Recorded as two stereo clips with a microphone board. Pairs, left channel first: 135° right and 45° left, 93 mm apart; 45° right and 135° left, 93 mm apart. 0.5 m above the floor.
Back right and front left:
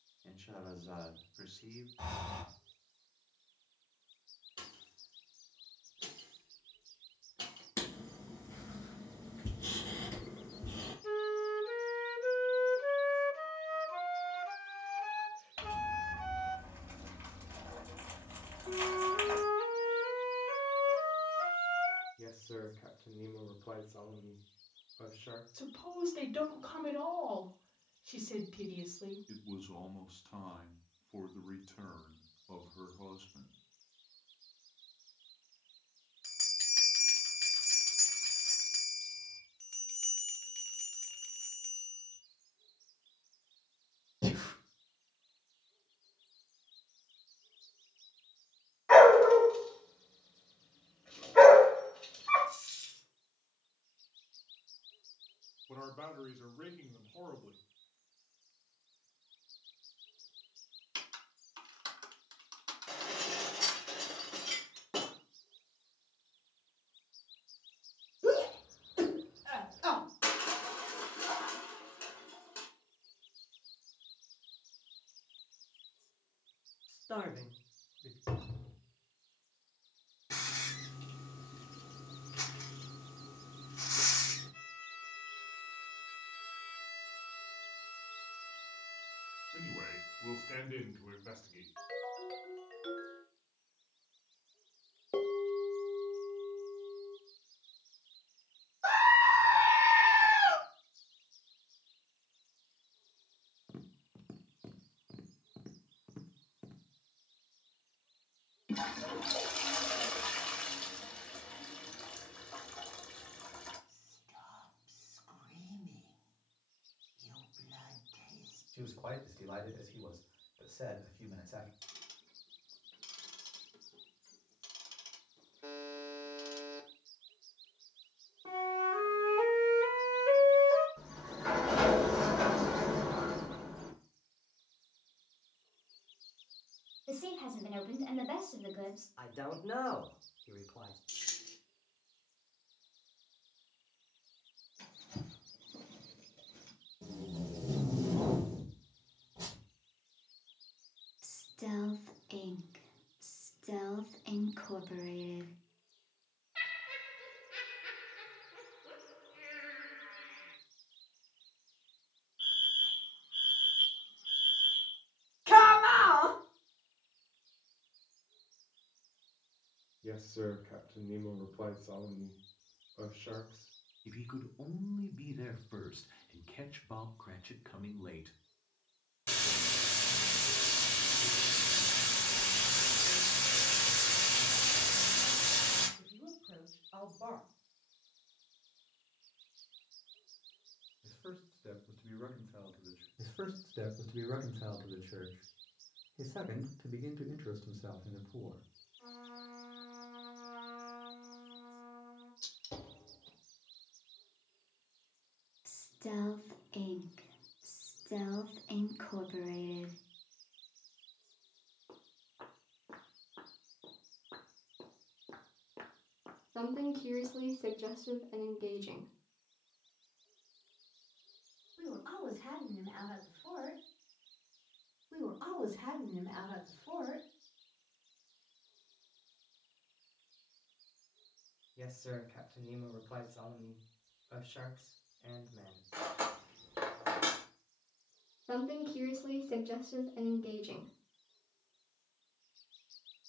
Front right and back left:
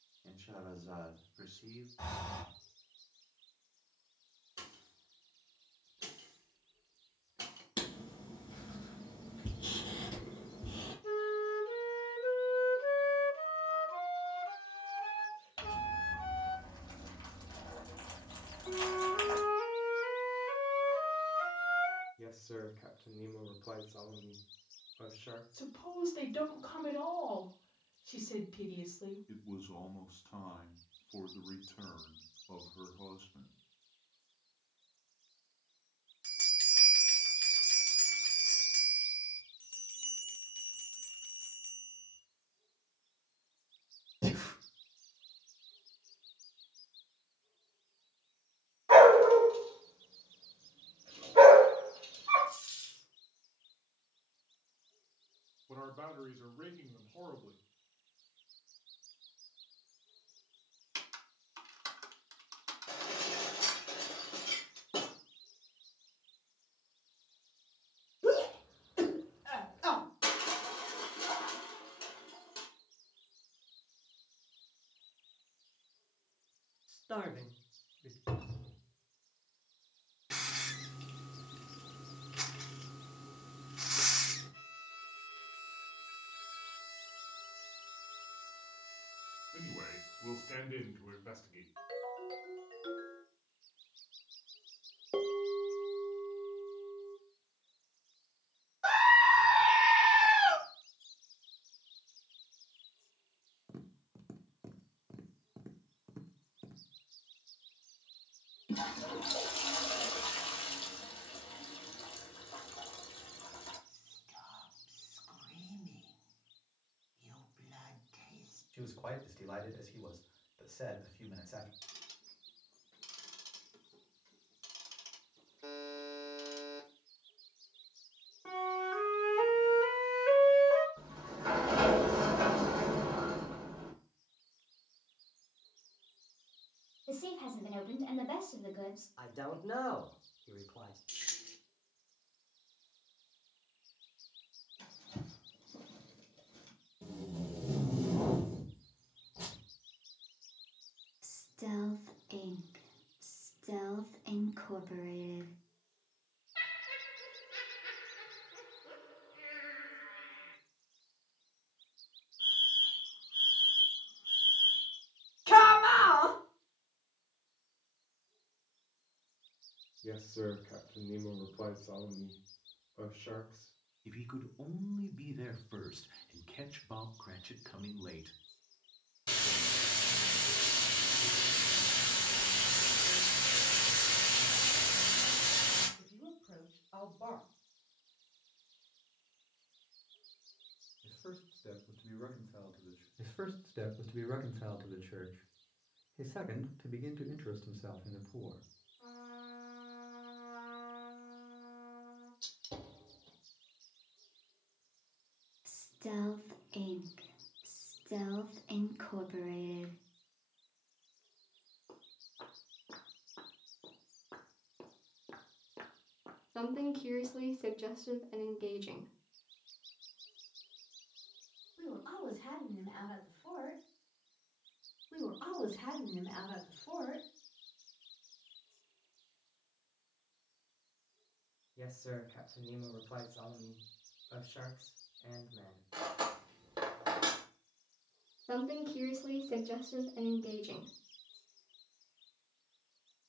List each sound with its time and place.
0.2 s a man speaking: 130° left, 1.1 m
2.0 s breathing: 5° left, 1.4 m
4.6 s a pop: 80° left, 1.7 m
7.8 s writing: 70° right, 2 m
11.0 s a flute: 45° right, 0.5 m
15.6 s crumpling: 15° right, 3 m
18.7 s a flute: 60° left, 1.3 m
22.2 s a man speaking: 130° right, 0.9 m
25.5 s a woman speaking: 30° right, 1.8 m
29.3 s a man speaking: 45° right, 0.7 m
36.2 s a bell: 100° left, 1.3 m
39.6 s a bell: 50° right, 0.6 m
44.2 s breathing: 85° left, 0.6 m
48.9 s a dog barking: 145° left, 0.8 m
52.5 s a dropped coin: 65° right, 2.5 m
55.7 s a man speaking: 150° left, 0.8 m
61.0 s typing on a keyboard: 85° left, 0.7 m
62.9 s dishes clattering: 40° right, 2 m
68.2 s a shout: 10° left, 1.9 m
70.2 s crushing: 70° right, 1.3 m
76.9 s a man speaking: 75° left, 0.8 m
78.3 s a cupboard door: 85° right, 0.8 m
80.3 s a hiss: 140° right, 0.9 m
84.5 s a violin: 160° left, 1.4 m
89.5 s a man speaking: 70° right, 1.5 m
91.8 s a ringtone: 145° left, 1.7 m
95.1 s a bell: 155° right, 0.6 m
98.8 s a scream: 60° left, 1.0 m
103.7 s tapping: 110° left, 0.5 m
108.7 s a toilet flushing: 55° right, 0.6 m
113.9 s whispering: 55° left, 1.4 m
118.7 s a man speaking: 40° left, 2.0 m
121.8 s ticking: 85° left, 0.7 m
125.6 s a buzzer: 100° left, 0.6 m
128.4 s a flute: 40° left, 1.9 m
131.0 s a sliding door: 130° left, 1.6 m
137.1 s a woman speaking: 30° right, 2 m
139.2 s a man speaking: 75° right, 1.1 m
141.1 s keys jangling: 155° right, 0.7 m
144.8 s a drawer: 70° right, 2 m
147.0 s tape being pulled: 75° left, 1.6 m
151.2 s a woman speaking: 145° left, 0.8 m
156.6 s laughter: 30° right, 2 m
162.4 s a fire alarm: 25° right, 2.5 m
165.5 s a shout: 15° right, 3 m
170.0 s a man speaking: 10° right, 1.5 m
174.1 s a man speaking: 160° right, 0.7 m
179.3 s frying: 70° right, 1.5 m
186.0 s a woman speaking: straight ahead, 2.5 m
191.0 s a man speaking: 30° right, 1.6 m
193.2 s a man speaking: 70° left, 0.9 m
199.0 s a trumpet: 40° right, 2.5 m
202.4 s a gunshot: 170° left, 0.7 m
205.7 s a woman speaking: 170° right, 0.7 m
211.9 s footsteps: 10° right, 2 m; by 217.4 s 140° left, 1.3 m
216.6 s a woman speaking: 60° left, 0.9 m
221.8 s a woman speaking: 25° right, 3 m
225.1 s a woman speaking: 15° left, 1.5 m
231.8 s a man speaking: 45° right, 2 m
235.9 s cutlery clinking: 105° left, 0.7 m
238.5 s a woman speaking: 100° left, 1.2 m